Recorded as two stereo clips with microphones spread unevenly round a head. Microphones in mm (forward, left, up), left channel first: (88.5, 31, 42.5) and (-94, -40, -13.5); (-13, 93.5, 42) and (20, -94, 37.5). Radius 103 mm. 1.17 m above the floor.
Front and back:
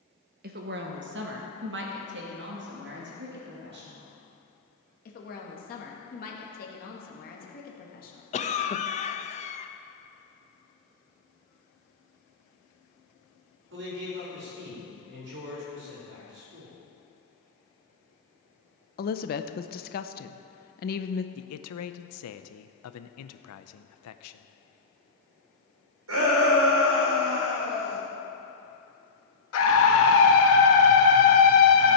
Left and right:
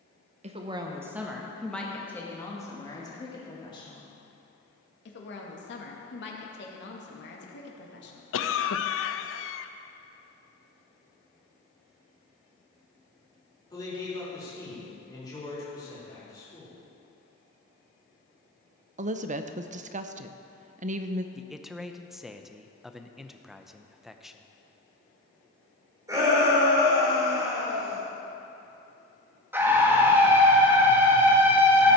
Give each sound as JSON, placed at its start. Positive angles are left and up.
{"t": 0.4, "sound": "a woman speaking", "azimuth_deg": -135, "distance_m": 1.0}
{"t": 5.0, "sound": "a woman speaking", "azimuth_deg": 70, "distance_m": 2.0}
{"t": 8.3, "sound": "a cough", "azimuth_deg": 80, "distance_m": 0.8}
{"t": 13.7, "sound": "a man speaking", "azimuth_deg": 170, "distance_m": 5.0}
{"t": 19.0, "sound": "a woman speaking", "azimuth_deg": -30, "distance_m": 0.7}
{"t": 21.4, "sound": "a man speaking", "azimuth_deg": 10, "distance_m": 0.7}
{"t": 26.1, "sound": "a shout", "azimuth_deg": -155, "distance_m": 4.0}
{"t": 29.5, "sound": "a scream", "azimuth_deg": 0, "distance_m": 1.9}